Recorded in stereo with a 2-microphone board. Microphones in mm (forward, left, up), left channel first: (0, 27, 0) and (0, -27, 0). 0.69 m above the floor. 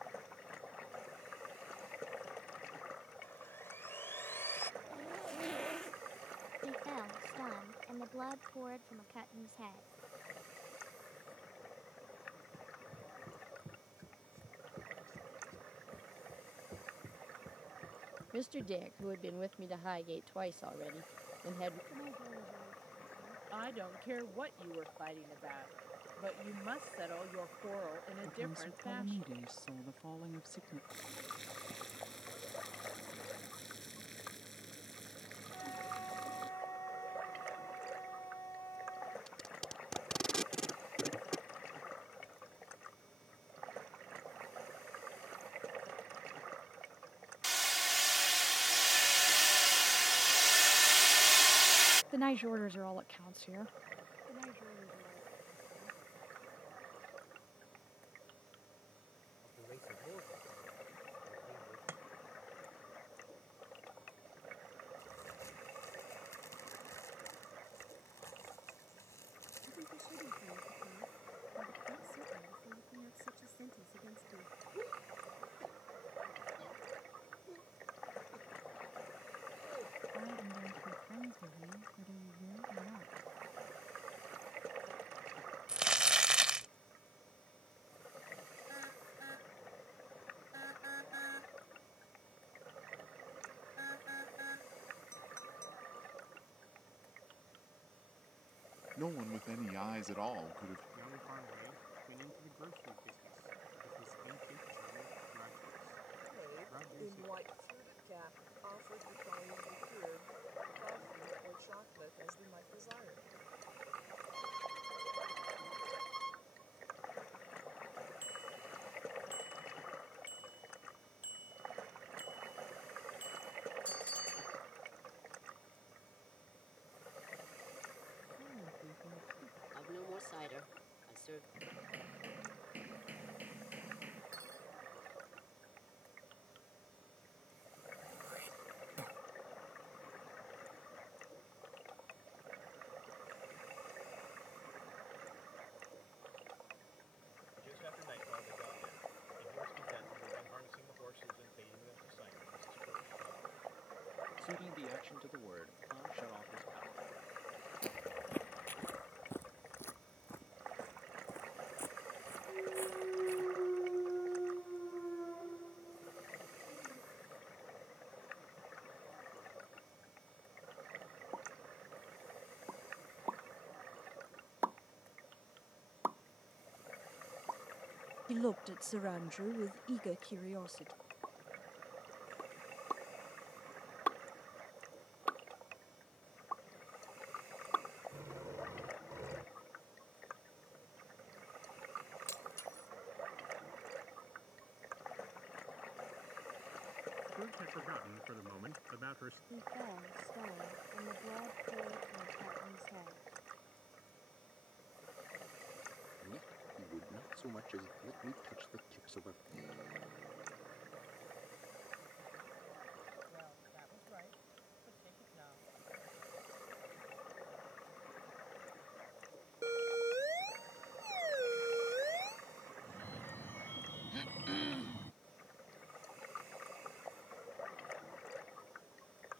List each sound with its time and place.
3.2 s sawing: 50° left (ahead or behind)
4.8 s a zipper: 15° left (ahead or behind)
6.6 s a woman speaking: 20° right (ahead or behind)
12.5 s running footsteps: 70° right (ahead or behind); by 19.1 s 85° right
18.3 s a woman speaking: 20° right (ahead or behind)
21.9 s a woman speaking: 80° right
23.5 s a woman speaking: 30° right (ahead or behind)
28.2 s a woman speaking: 10° left (ahead or behind)
30.9 s boiling: 10° left (ahead or behind)
35.5 s a flute: 65° left (ahead or behind)
39.3 s tape being pulled: 10° left (ahead or behind)
47.4 s hammering: centre (ahead or behind)
52.1 s a woman speaking: 25° left (ahead or behind)
54.3 s a woman speaking: 45° right (ahead or behind)
59.4 s a man speaking: 65° left (ahead or behind)
61.9 s chopping: 50° right (ahead or behind)
65.0 s a crack: 70° left (ahead or behind)
69.7 s a woman speaking: 80° right
74.7 s a shout: 5° left (ahead or behind)
80.1 s a woman speaking: 25° right (ahead or behind)
85.7 s crumpling: 15° right (ahead or behind)
88.7 s a car horn: 85° right
95.1 s a clink: 65° left (ahead or behind)
99.0 s a man speaking: 10° right (ahead or behind)
101.0 s a man speaking: 75° right (ahead or behind)
106.2 s a woman speaking: 70° right (ahead or behind)
112.9 s tapping: 5° left (ahead or behind)
114.3 s a violin: 10° left (ahead or behind)
118.2 s a bicycle bell: 35° right (ahead or behind)
123.8 s a bell: 25° left (ahead or behind)
128.4 s a woman speaking: 15° left (ahead or behind)
129.7 s a woman speaking: 20° left (ahead or behind)
131.5 s hammering: 30° right (ahead or behind)
134.3 s cutlery clinking: 75° right (ahead or behind)
138.0 s throat clearing: 45° right (ahead or behind)
147.6 s a man speaking: 30° left (ahead or behind)
154.4 s a man speaking: 15° right (ahead or behind)
157.8 s footsteps: 20° left (ahead or behind); by 163.5 s 50° left (ahead or behind)
162.5 s a clunk: 20° left (ahead or behind)
171.3 s a pop: 45° right (ahead or behind)
178.3 s a woman speaking: 5° left (ahead or behind)
181.2 s a pop: 35° left (ahead or behind)
188.1 s a drill: 70° right (ahead or behind)
192.3 s breaking glass: 65° left (ahead or behind)
197.4 s a man speaking: 50° right (ahead or behind)
199.5 s a woman speaking: 70° right (ahead or behind)
206.2 s a man speaking: 20° left (ahead or behind)
209.5 s a guitar: centre (ahead or behind)
213.3 s a woman speaking: 40° right (ahead or behind)
219.6 s a siren: 65° right (ahead or behind); by 222.7 s 85° right
222.8 s a phone ringing: 45° left (ahead or behind)
224.1 s throat clearing: 15° left (ahead or behind)